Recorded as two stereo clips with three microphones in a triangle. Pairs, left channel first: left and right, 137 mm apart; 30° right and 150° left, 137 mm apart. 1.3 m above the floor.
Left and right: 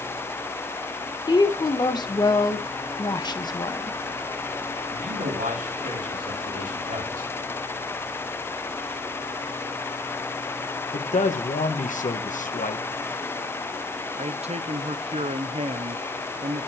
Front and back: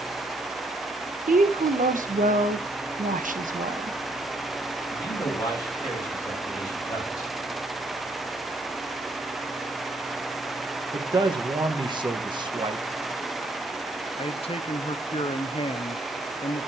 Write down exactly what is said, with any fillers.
He who loves well washes well. Do you know wash clothes except for these buckets? It does warm me so to swipe. I had taken her cure in hand, and the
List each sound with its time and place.
1.3 s a woman speaking: 145° left, 1.1 m
4.9 s a man speaking: 90° right, 6.5 m
10.9 s a man speaking: 95° left, 1.5 m
14.2 s a man speaking: 65° right, 0.7 m